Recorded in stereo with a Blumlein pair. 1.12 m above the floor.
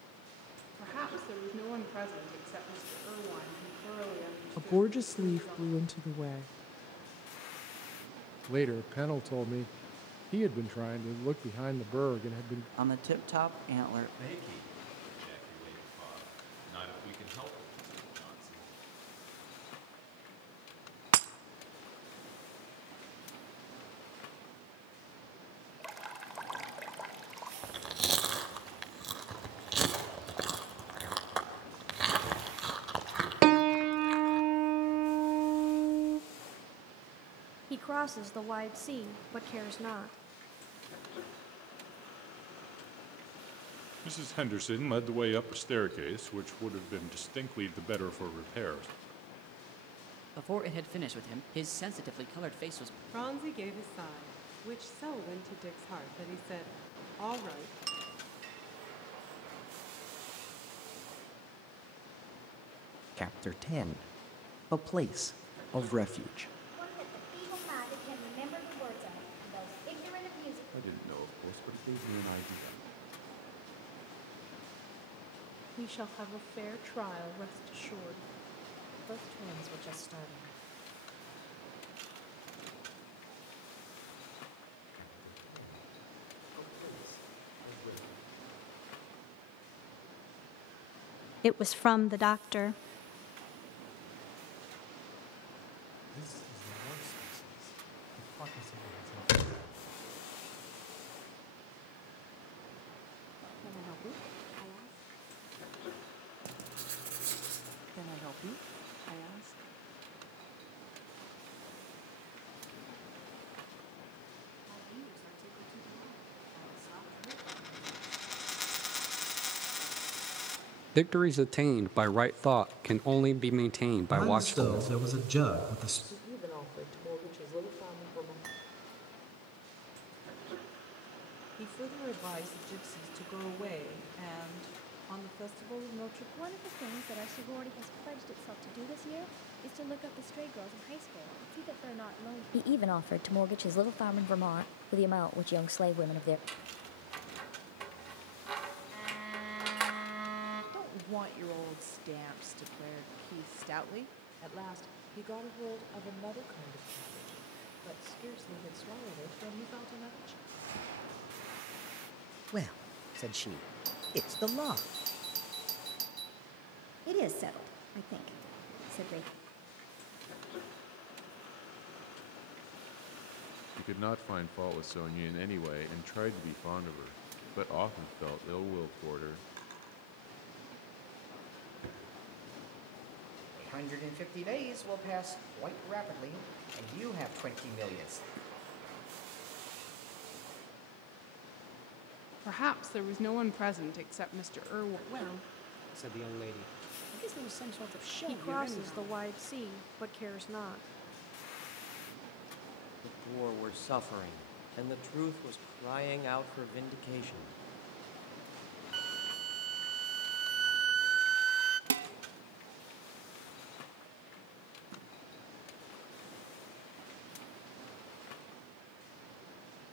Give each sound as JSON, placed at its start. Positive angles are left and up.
{"t": 0.8, "sound": "a woman speaking", "azimuth_deg": -30, "distance_m": 5.5}
{"t": 4.6, "sound": "a woman speaking", "azimuth_deg": 15, "distance_m": 0.8}
{"t": 8.5, "sound": "a man speaking", "azimuth_deg": -5, "distance_m": 0.8}
{"t": 12.8, "sound": "a man speaking", "azimuth_deg": -60, "distance_m": 1.2}
{"t": 14.2, "sound": "a man speaking", "azimuth_deg": -40, "distance_m": 7.5}
{"t": 21.1, "sound": "breaking glass", "azimuth_deg": -55, "distance_m": 0.8}
{"t": 25.8, "sound": "dripping", "azimuth_deg": 0, "distance_m": 5.5}
{"t": 27.6, "sound": "chewing", "azimuth_deg": -20, "distance_m": 3.5}
{"t": 33.4, "sound": "a piano", "azimuth_deg": -40, "distance_m": 0.5}
{"t": 37.7, "sound": "a woman speaking", "azimuth_deg": -15, "distance_m": 1.8}
{"t": 44.0, "sound": "a man speaking", "azimuth_deg": -25, "distance_m": 1.7}
{"t": 50.4, "sound": "a man speaking", "azimuth_deg": -30, "distance_m": 1.6}
{"t": 53.1, "sound": "a woman speaking", "azimuth_deg": -10, "distance_m": 3.5}
{"t": 57.9, "sound": "a bell", "azimuth_deg": -25, "distance_m": 2.0}
{"t": 63.2, "sound": "a man speaking", "azimuth_deg": 5, "distance_m": 1.8}
{"t": 66.8, "sound": "a woman speaking", "azimuth_deg": -45, "distance_m": 7.0}
{"t": 70.7, "sound": "a man speaking", "azimuth_deg": -65, "distance_m": 1.7}
{"t": 75.8, "sound": "a woman speaking", "azimuth_deg": 0, "distance_m": 4.5}
{"t": 79.1, "sound": "a woman speaking", "azimuth_deg": -10, "distance_m": 5.5}
{"t": 85.0, "sound": "a man speaking", "azimuth_deg": 65, "distance_m": 3.5}
{"t": 91.4, "sound": "a woman speaking", "azimuth_deg": 35, "distance_m": 0.5}
{"t": 96.1, "sound": "a man speaking", "azimuth_deg": 20, "distance_m": 4.0}
{"t": 99.3, "sound": "a door slam", "azimuth_deg": 55, "distance_m": 3.5}
{"t": 103.6, "sound": "a woman speaking", "azimuth_deg": -10, "distance_m": 3.0}
{"t": 106.5, "sound": "writing", "azimuth_deg": -55, "distance_m": 3.5}
{"t": 107.9, "sound": "a woman speaking", "azimuth_deg": -30, "distance_m": 2.5}
{"t": 114.7, "sound": "a woman speaking", "azimuth_deg": -40, "distance_m": 8.5}
{"t": 117.2, "sound": "a dropped coin", "azimuth_deg": 10, "distance_m": 4.0}
{"t": 121.0, "sound": "a man speaking", "azimuth_deg": -20, "distance_m": 0.6}
{"t": 124.1, "sound": "a man speaking", "azimuth_deg": -10, "distance_m": 6.5}
{"t": 126.1, "sound": "a woman speaking", "azimuth_deg": 10, "distance_m": 4.5}
{"t": 128.4, "sound": "a chime", "azimuth_deg": -40, "distance_m": 7.0}
{"t": 131.6, "sound": "a woman speaking", "azimuth_deg": -10, "distance_m": 5.0}
{"t": 136.4, "sound": "a woman speaking", "azimuth_deg": -15, "distance_m": 1.9}
{"t": 142.5, "sound": "a woman speaking", "azimuth_deg": 60, "distance_m": 0.5}
{"t": 146.5, "sound": "scissors", "azimuth_deg": -25, "distance_m": 2.5}
{"t": 148.9, "sound": "a violin", "azimuth_deg": -20, "distance_m": 7.0}
{"t": 150.7, "sound": "a woman speaking", "azimuth_deg": -55, "distance_m": 1.3}
{"t": 154.4, "sound": "a woman speaking", "azimuth_deg": -10, "distance_m": 5.0}
{"t": 160.5, "sound": "a whoosh", "azimuth_deg": -65, "distance_m": 2.0}
{"t": 162.5, "sound": "a man speaking", "azimuth_deg": -10, "distance_m": 0.9}
{"t": 163.8, "sound": "a doorbell", "azimuth_deg": -35, "distance_m": 3.5}
{"t": 167.1, "sound": "a woman speaking", "azimuth_deg": -55, "distance_m": 1.7}
{"t": 173.8, "sound": "a man speaking", "azimuth_deg": 50, "distance_m": 1.0}
{"t": 179.6, "sound": "a drawer", "azimuth_deg": -60, "distance_m": 5.0}
{"t": 183.6, "sound": "a man speaking", "azimuth_deg": -35, "distance_m": 5.0}
{"t": 188.3, "sound": "footsteps", "azimuth_deg": -60, "distance_m": 7.5}
{"t": 192.4, "sound": "a woman speaking", "azimuth_deg": 40, "distance_m": 1.5}
{"t": 195.1, "sound": "a man speaking", "azimuth_deg": -10, "distance_m": 3.5}
{"t": 198.3, "sound": "a woman speaking", "azimuth_deg": 0, "distance_m": 1.4}
{"t": 203.0, "sound": "a man speaking", "azimuth_deg": 55, "distance_m": 1.7}
{"t": 208.9, "sound": "a flute", "azimuth_deg": -25, "distance_m": 0.9}
{"t": 211.9, "sound": "dishes clattering", "azimuth_deg": -70, "distance_m": 1.1}
{"t": 214.9, "sound": "footsteps", "azimuth_deg": -60, "distance_m": 6.5}